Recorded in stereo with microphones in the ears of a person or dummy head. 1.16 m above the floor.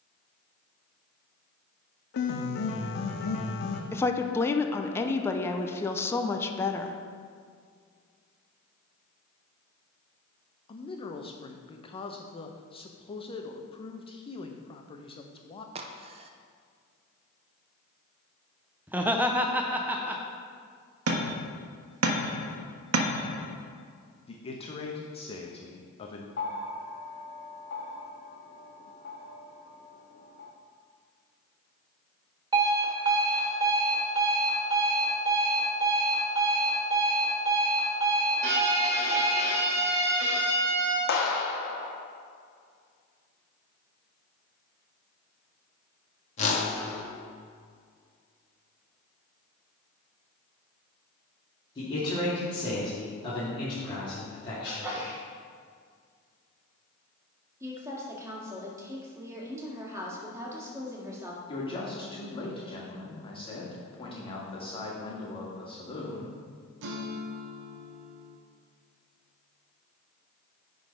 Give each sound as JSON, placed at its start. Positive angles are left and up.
{"t": 2.1, "sound": "a piano", "side_deg": 50, "distance_m": 0.8}
{"t": 3.9, "sound": "a woman speaking", "side_deg": 15, "distance_m": 0.6}
{"t": 10.7, "sound": "a man speaking", "side_deg": 30, "distance_m": 0.8}
{"t": 15.8, "sound": "a crack", "side_deg": -25, "distance_m": 0.5}
{"t": 18.9, "sound": "laughter", "side_deg": -5, "distance_m": 0.7}
{"t": 21.1, "sound": "hammering", "side_deg": -90, "distance_m": 1.4}
{"t": 24.3, "sound": "a man speaking", "side_deg": 35, "distance_m": 0.8}
{"t": 26.4, "sound": "a bell", "side_deg": 65, "distance_m": 1.6}
{"t": 32.5, "sound": "an alarm clock", "side_deg": -25, "distance_m": 1.3}
{"t": 38.4, "sound": "a violin", "side_deg": -65, "distance_m": 1.5}
{"t": 41.1, "sound": "a clap", "side_deg": 70, "distance_m": 1.4}
{"t": 46.4, "sound": "a whoosh", "side_deg": 40, "distance_m": 1.9}
{"t": 51.8, "sound": "a man speaking", "side_deg": 25, "distance_m": 2.5}
{"t": 54.6, "sound": "a sneeze", "side_deg": -10, "distance_m": 2.5}
{"t": 57.6, "sound": "a woman speaking", "side_deg": -15, "distance_m": 1.8}
{"t": 61.5, "sound": "a man speaking", "side_deg": 30, "distance_m": 1.7}
{"t": 66.8, "sound": "a guitar", "side_deg": -65, "distance_m": 1.0}